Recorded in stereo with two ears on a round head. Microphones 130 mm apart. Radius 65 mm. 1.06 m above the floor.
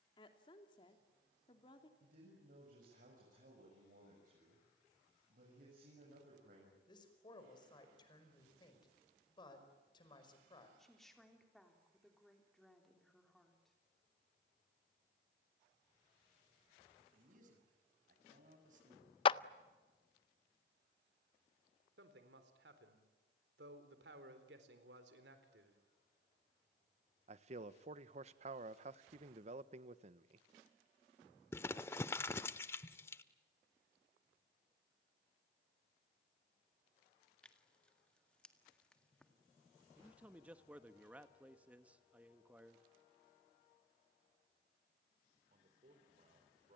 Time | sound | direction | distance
0.2 | a woman speaking | 30° left (ahead or behind) | 3 m
2.0 | a man speaking | 65° right (ahead or behind) | 7 m
6.9 | a man speaking | 30° left (ahead or behind) | 5 m
10.8 | a woman speaking | 5° left (ahead or behind) | 3.5 m
17.0 | a man speaking | 60° right (ahead or behind) | 6.5 m
19.2 | a clap | 35° left (ahead or behind) | 0.5 m
22.0 | a man speaking | 75° right (ahead or behind) | 4 m
27.3 | a man speaking | 45° right (ahead or behind) | 1.0 m
31.5 | crumpling | 15° left (ahead or behind) | 0.9 m
37.4 | tearing paper | 5° left (ahead or behind) | 1.8 m
40.0 | a man speaking | 10° right (ahead or behind) | 1.4 m
45.5 | a man speaking | 45° right (ahead or behind) | 4 m